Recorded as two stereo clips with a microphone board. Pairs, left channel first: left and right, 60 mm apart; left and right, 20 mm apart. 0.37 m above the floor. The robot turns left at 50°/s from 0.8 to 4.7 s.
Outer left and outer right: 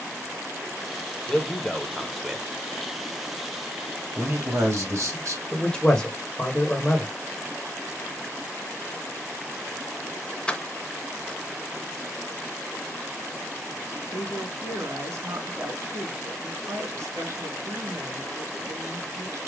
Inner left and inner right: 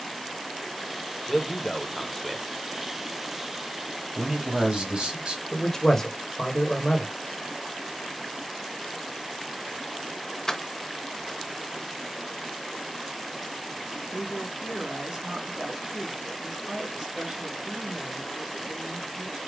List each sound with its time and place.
1.3 s a man speaking: 15° left (ahead or behind), 0.9 m; by 2.5 s 5° right (ahead or behind), 0.9 m
4.2 s a man speaking: 40° right (ahead or behind), 2 m; by 5.4 s 55° right (ahead or behind), 2 m
5.5 s a man speaking: 15° left (ahead or behind), 1.5 m
10.5 s keys jangling: 20° left (ahead or behind), 0.7 m
14.1 s a woman speaking: 55° right (ahead or behind), 3.5 m